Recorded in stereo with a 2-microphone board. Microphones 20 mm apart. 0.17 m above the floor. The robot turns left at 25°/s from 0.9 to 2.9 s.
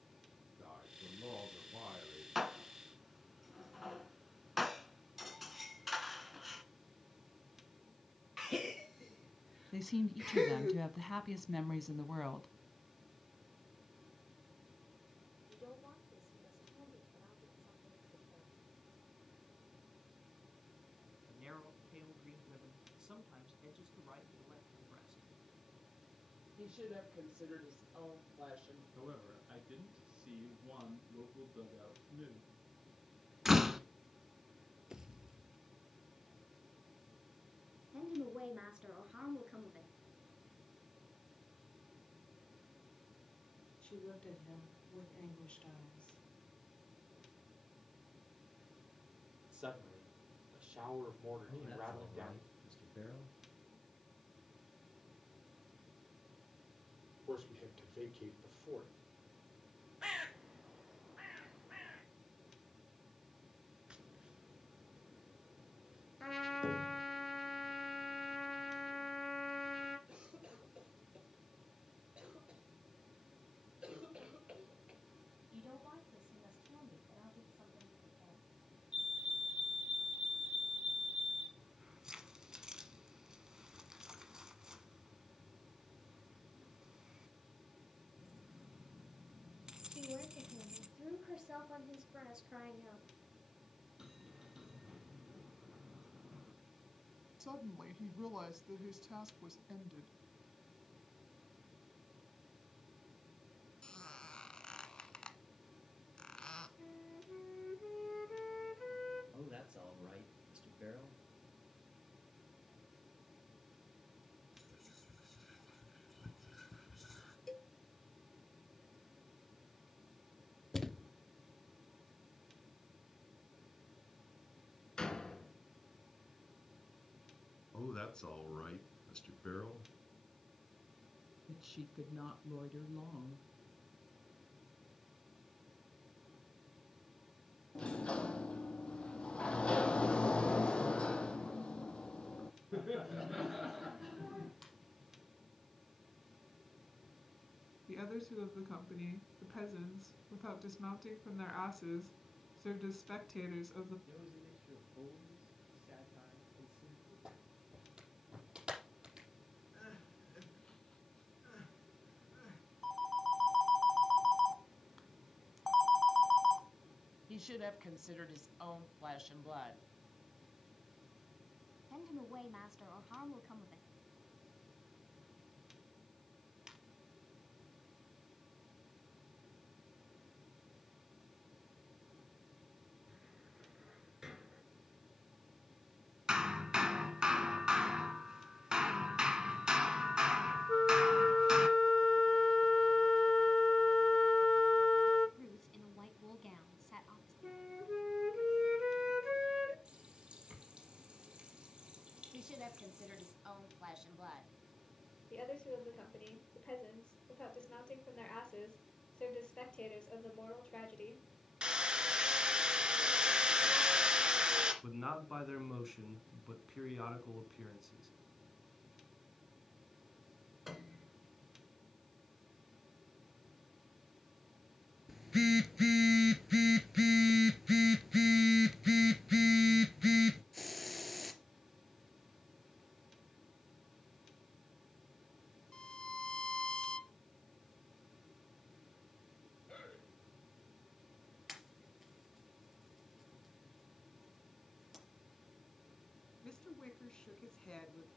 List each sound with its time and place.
0.6 s a man speaking: 105° right, 3 m; by 2.2 s 140° right, 3 m
2.4 s dishes clattering: 15° right (ahead or behind), 1.3 m; by 6.6 s 5° right (ahead or behind), 1.3 m
8.4 s a gasp: 5° right (ahead or behind), 3 m
9.7 s a woman speaking: centre (ahead or behind), 1.0 m
15.5 s a woman speaking: 20° right (ahead or behind), 5.5 m
21.3 s a man speaking: 35° right (ahead or behind), 1.8 m
26.6 s a woman speaking: 65° right (ahead or behind), 5.5 m
28.9 s a man speaking: 50° right (ahead or behind), 2 m
33.5 s a door slam: 20° right (ahead or behind), 1.2 m
34.9 s a pop: 35° right (ahead or behind), 1.0 m
37.9 s a woman speaking: 55° right (ahead or behind), 3 m
43.8 s a woman speaking: 70° left (ahead or behind), 3.5 m
49.5 s a man speaking: 75° right (ahead or behind), 5.5 m
51.5 s a man speaking: 55° left (ahead or behind), 3 m
57.3 s a man speaking: 15° right (ahead or behind), 5.5 m
60.0 s a bird: 35° right (ahead or behind), 1.8 m
63.9 s tapping: 55° right (ahead or behind), 2 m
66.2 s a trumpet: 10° left (ahead or behind), 1.6 m
70.1 s a cough: 65° right (ahead or behind), 4 m
75.5 s a woman speaking: 75° right (ahead or behind), 4.5 m
78.9 s a fire alarm: 55° right (ahead or behind), 4 m
81.6 s keys jangling: 35° right (ahead or behind), 1.2 m
88.2 s keys jangling: 40° right (ahead or behind), 0.9 m
89.9 s a woman speaking: 45° right (ahead or behind), 3.5 m
94.0 s a bell: 30° right (ahead or behind), 4 m
97.4 s a woman speaking: 25° right (ahead or behind), 1.1 m
103.8 s a squeak: 50° left (ahead or behind), 1.0 m
106.8 s a flute: 5° left (ahead or behind), 1.2 m
109.3 s a man speaking: 65° right (ahead or behind), 4 m
114.5 s whispering: centre (ahead or behind), 1.4 m
117.5 s a cowbell: 15° left (ahead or behind), 0.6 m
120.7 s a thud: 15° left (ahead or behind), 0.5 m
125.0 s a door slam: 40° left (ahead or behind), 1.9 m
127.7 s a man speaking: 45° left (ahead or behind), 2 m
131.5 s a woman speaking: 20° right (ahead or behind), 1.8 m
137.8 s a sliding door: 80° left, 1.1 m
142.7 s laughter: 20° right (ahead or behind), 2 m
144.6 s a ringtone: centre (ahead or behind), 4 m
147.9 s a woman speaking: 5° left (ahead or behind), 1.9 m
154.1 s a man speaking: 65° right (ahead or behind), 3 m
157.2 s a clap: 50° right (ahead or behind), 5 m
159.7 s crying: 35° left (ahead or behind), 2.5 m
162.8 s a phone ringing: centre (ahead or behind), 1.1 m
167.3 s a woman speaking: 25° right (ahead or behind), 1.0 m
171.9 s a woman speaking: 20° right (ahead or behind), 1.1 m
176.7 s a ringtone: 40° right (ahead or behind), 1.8 m
183.1 s a cupboard door: 25° right (ahead or behind), 2 m
186.3 s hammering: 45° right (ahead or behind), 1.7 m
190.7 s a flute: 30° left (ahead or behind), 0.6 m
195.4 s a woman speaking: 15° left (ahead or behind), 1.2 m
197.4 s a flute: 35° right (ahead or behind), 1.7 m
199.8 s a running tap: 65° right (ahead or behind), 3.5 m
202.3 s a woman speaking: 35° right (ahead or behind), 1.6 m
205.3 s a woman speaking: 70° left (ahead or behind), 3.5 m
211.6 s hammering: 55° right (ahead or behind), 2 m
214.8 s a man speaking: 10° right (ahead or behind), 1.9 m
220.7 s a piano: 5° right (ahead or behind), 1.5 m
225.1 s a phone buzzing: 10° right (ahead or behind), 0.9 m
230.5 s a hiss: 5° left (ahead or behind), 1.3 m
235.7 s a violin: 50° left (ahead or behind), 0.5 m
239.7 s a man speaking: 50° left (ahead or behind), 4 m
241.5 s a pop: 10° right (ahead or behind), 4 m
246.4 s a woman speaking: 45° left (ahead or behind), 1.6 m